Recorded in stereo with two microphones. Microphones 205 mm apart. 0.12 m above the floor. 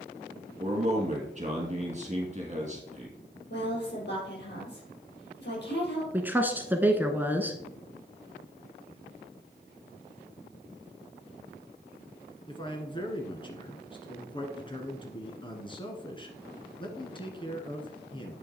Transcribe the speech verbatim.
For a moment, John Dean seemed to hesitate. Well, said Blockhead Hans, if I can't help... We trust the baker was. If I am very much in earnest and quite determined to be unselfish, let me take care of him.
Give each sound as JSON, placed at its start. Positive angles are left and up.
{"t": 0.6, "sound": "a man speaking", "side_deg": -35, "distance_m": 3.5}
{"t": 3.5, "sound": "a woman speaking", "side_deg": 65, "distance_m": 4.5}
{"t": 6.1, "sound": "a woman speaking", "side_deg": -10, "distance_m": 1.1}
{"t": 12.5, "sound": "a man speaking", "side_deg": 25, "distance_m": 1.4}